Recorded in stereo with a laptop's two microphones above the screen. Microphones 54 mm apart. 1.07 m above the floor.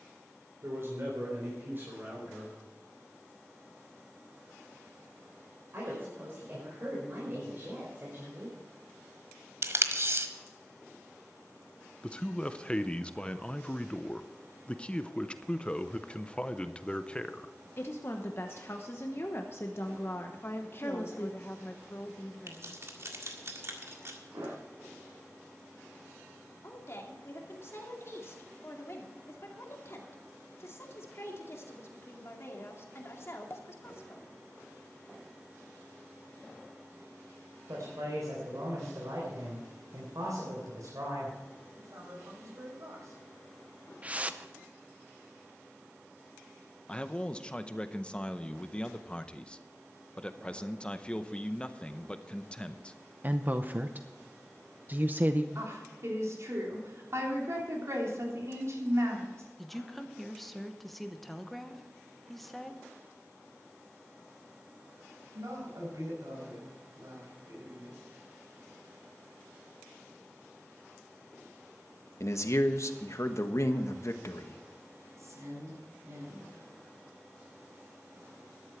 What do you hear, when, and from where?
0.6 s a man speaking: 50° right (ahead or behind), 3.5 m; by 2.6 s 35° right (ahead or behind), 5.5 m
5.7 s a woman speaking: 45° right (ahead or behind), 5 m
9.6 s tape being pulled: 50° right (ahead or behind), 1.3 m
12.0 s a man speaking: 20° left (ahead or behind), 0.6 m
17.8 s a woman speaking: 45° left (ahead or behind), 1.0 m
20.3 s a woman speaking: 40° left (ahead or behind), 0.8 m
22.5 s keys jangling: 55° right (ahead or behind), 1.7 m
24.3 s a thud: 80° right, 6 m
26.6 s a woman speaking: 50° left (ahead or behind), 2 m
33.5 s a pop: 40° left (ahead or behind), 1.1 m
37.7 s a man speaking: 85° right, 3.5 m
41.8 s a man speaking: 70° right (ahead or behind), 6 m
44.0 s a whoosh: 25° right (ahead or behind), 0.7 m
46.9 s a man speaking: 20° left (ahead or behind), 0.6 m
53.2 s a woman speaking: 35° right (ahead or behind), 0.7 m
55.5 s a woman speaking: 60° right (ahead or behind), 3.5 m
59.6 s a woman speaking: centre (ahead or behind), 1.0 m
65.3 s a woman speaking: 80° right, 5.5 m
72.2 s a man speaking: 60° left (ahead or behind), 1.3 m
75.2 s a woman speaking: 60° right (ahead or behind), 8 m